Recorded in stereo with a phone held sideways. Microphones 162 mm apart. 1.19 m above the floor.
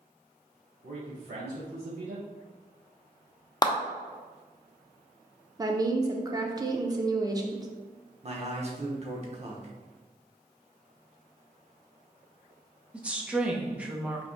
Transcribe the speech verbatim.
Were you friends with Lizaveta? By means of crafty insinuations. My eyes flew toward the clock. It's strange, remarked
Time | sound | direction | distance
0.8 | a man speaking | 90° right | 1.9 m
3.6 | a clap | 25° left (ahead or behind) | 0.7 m
5.6 | a woman speaking | 25° right (ahead or behind) | 0.6 m
8.2 | a man speaking | 40° right (ahead or behind) | 1.0 m
12.9 | a woman speaking | 5° right (ahead or behind) | 0.8 m